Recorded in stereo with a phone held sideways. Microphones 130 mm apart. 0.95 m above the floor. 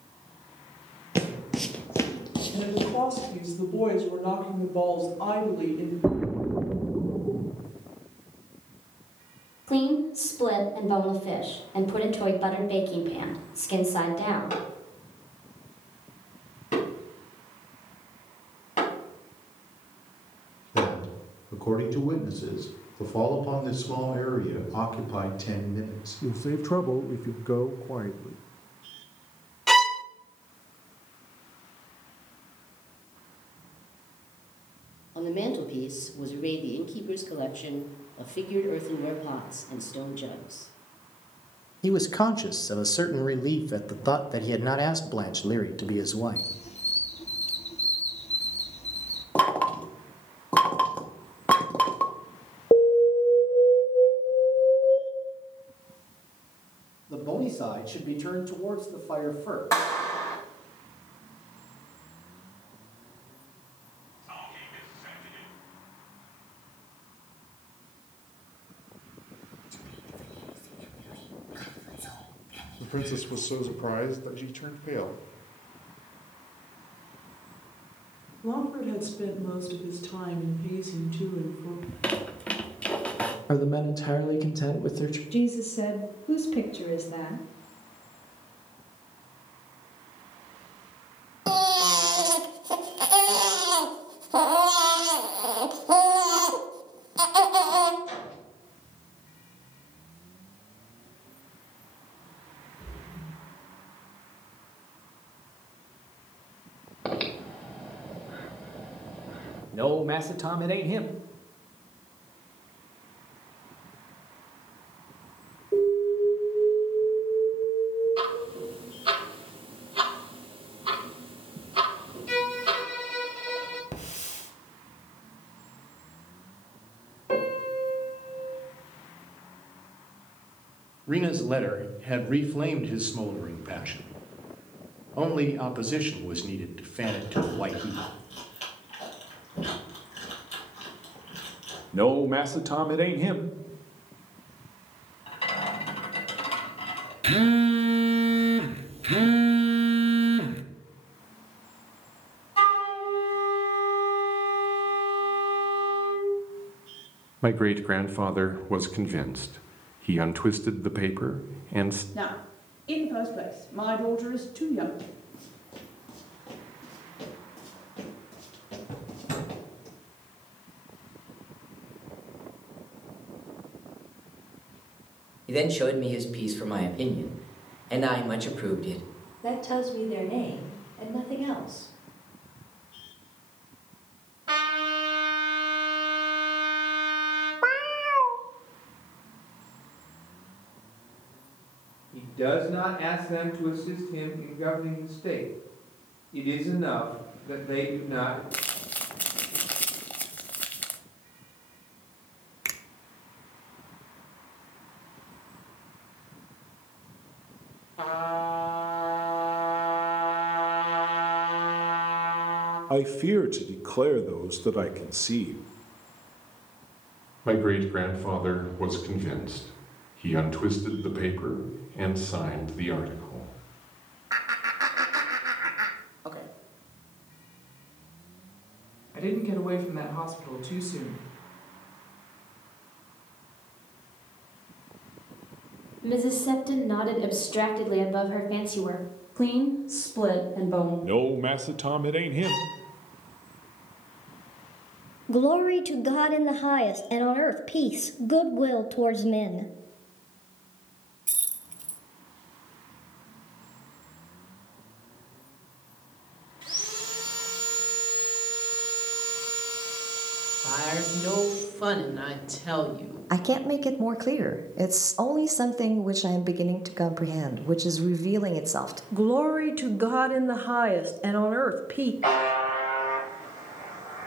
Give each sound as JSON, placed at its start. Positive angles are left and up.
{"t": 1.1, "sound": "footsteps", "side_deg": -20, "distance_m": 1.0}
{"t": 2.5, "sound": "a woman speaking", "side_deg": 60, "distance_m": 5.0}
{"t": 6.0, "sound": "a splash", "side_deg": 0, "distance_m": 0.6}
{"t": 9.7, "sound": "a woman speaking", "side_deg": 55, "distance_m": 3.0}
{"t": 14.5, "sound": "a clap", "side_deg": 75, "distance_m": 5.0}
{"t": 20.7, "sound": "a man speaking", "side_deg": 30, "distance_m": 2.5}
{"t": 26.2, "sound": "a man speaking", "side_deg": 25, "distance_m": 0.5}
{"t": 29.7, "sound": "a violin", "side_deg": 0, "distance_m": 0.6}
{"t": 35.1, "sound": "a woman speaking", "side_deg": 70, "distance_m": 1.5}
{"t": 41.8, "sound": "a man speaking", "side_deg": 30, "distance_m": 0.7}
{"t": 46.4, "sound": "a squeak", "side_deg": 55, "distance_m": 0.6}
{"t": 49.4, "sound": "knocking", "side_deg": 10, "distance_m": 0.8}
{"t": 52.7, "sound": "an alarm", "side_deg": 45, "distance_m": 1.1}
{"t": 57.1, "sound": "a man speaking", "side_deg": 30, "distance_m": 1.8}
{"t": 59.7, "sound": "a clap", "side_deg": 25, "distance_m": 3.5}
{"t": 64.2, "sound": "whispering", "side_deg": 5, "distance_m": 2.5}
{"t": 69.7, "sound": "whispering", "side_deg": 20, "distance_m": 2.5}
{"t": 72.8, "sound": "a man speaking", "side_deg": 75, "distance_m": 0.9}
{"t": 78.4, "sound": "a woman speaking", "side_deg": 15, "distance_m": 3.0}
{"t": 81.8, "sound": "a squeak", "side_deg": 10, "distance_m": 0.8}
{"t": 83.5, "sound": "a man speaking", "side_deg": 30, "distance_m": 0.9}
{"t": 85.3, "sound": "a woman speaking", "side_deg": 55, "distance_m": 1.4}
{"t": 91.5, "sound": "a baby crying", "side_deg": -30, "distance_m": 0.8}
{"t": 98.0, "sound": "a microwave", "side_deg": 75, "distance_m": 5.5}
{"t": 102.8, "sound": "a splash", "side_deg": 40, "distance_m": 4.0}
{"t": 107.0, "sound": "breathing", "side_deg": 10, "distance_m": 2.0}
{"t": 109.7, "sound": "a man speaking", "side_deg": -25, "distance_m": 1.1}
{"t": 115.7, "sound": "an alarm", "side_deg": 25, "distance_m": 5.0}
{"t": 118.2, "sound": "ticking", "side_deg": -45, "distance_m": 1.3}
{"t": 122.3, "sound": "a violin", "side_deg": 10, "distance_m": 2.5}
{"t": 123.9, "sound": "a hiss", "side_deg": 65, "distance_m": 1.5}
{"t": 127.3, "sound": "a piano", "side_deg": 70, "distance_m": 2.5}
{"t": 131.1, "sound": "a man speaking", "side_deg": -10, "distance_m": 1.3}
{"t": 137.0, "sound": "chewing", "side_deg": 60, "distance_m": 3.0}
{"t": 141.9, "sound": "a man speaking", "side_deg": -25, "distance_m": 1.0}
{"t": 145.3, "sound": "a rattle", "side_deg": 50, "distance_m": 1.2}
{"t": 147.2, "sound": "a phone buzzing", "side_deg": -50, "distance_m": 0.7}
{"t": 152.6, "sound": "a flute", "side_deg": 45, "distance_m": 3.0}
{"t": 157.4, "sound": "a man speaking", "side_deg": -15, "distance_m": 0.6}
{"t": 162.1, "sound": "a woman speaking", "side_deg": 35, "distance_m": 4.5}
{"t": 165.0, "sound": "footsteps", "side_deg": 30, "distance_m": 3.0}
{"t": 168.9, "sound": "a drawer", "side_deg": 80, "distance_m": 2.0}
{"t": 175.5, "sound": "a man speaking", "side_deg": 0, "distance_m": 1.9}
{"t": 179.4, "sound": "a woman speaking", "side_deg": 30, "distance_m": 4.5}
{"t": 184.5, "sound": "a trumpet", "side_deg": -35, "distance_m": 2.5}
{"t": 187.6, "sound": "a cat meowing", "side_deg": 0, "distance_m": 0.6}
{"t": 192.1, "sound": "a man speaking", "side_deg": 50, "distance_m": 1.9}
{"t": 198.5, "sound": "crumpling", "side_deg": 10, "distance_m": 0.8}
{"t": 202.7, "sound": "a finger snap", "side_deg": -25, "distance_m": 0.6}
{"t": 208.0, "sound": "a trumpet", "side_deg": 50, "distance_m": 1.1}
{"t": 212.9, "sound": "a man speaking", "side_deg": -20, "distance_m": 0.8}
{"t": 217.4, "sound": "a man speaking", "side_deg": 10, "distance_m": 2.5}
{"t": 224.3, "sound": "laughter", "side_deg": -25, "distance_m": 1.4}
{"t": 229.1, "sound": "a woman speaking", "side_deg": 25, "distance_m": 4.0}
{"t": 236.0, "sound": "a woman speaking", "side_deg": 40, "distance_m": 2.0}
{"t": 239.4, "sound": "a woman speaking", "side_deg": 20, "distance_m": 1.7}
{"t": 241.0, "sound": "a man speaking", "side_deg": -65, "distance_m": 0.6}
{"t": 242.4, "sound": "a violin", "side_deg": 0, "distance_m": 1.6}
{"t": 245.3, "sound": "a woman speaking", "side_deg": 60, "distance_m": 0.6}
{"t": 251.3, "sound": "keys jangling", "side_deg": -70, "distance_m": 0.5}
{"t": 256.6, "sound": "sawing", "side_deg": -40, "distance_m": 2.5}
{"t": 260.6, "sound": "a woman speaking", "side_deg": 0, "distance_m": 1.8}
{"t": 263.3, "sound": "a woman speaking", "side_deg": -25, "distance_m": 0.6}
{"t": 269.1, "sound": "a woman speaking", "side_deg": -15, "distance_m": 0.7}
{"t": 272.2, "sound": "a buzzer", "side_deg": 85, "distance_m": 3.5}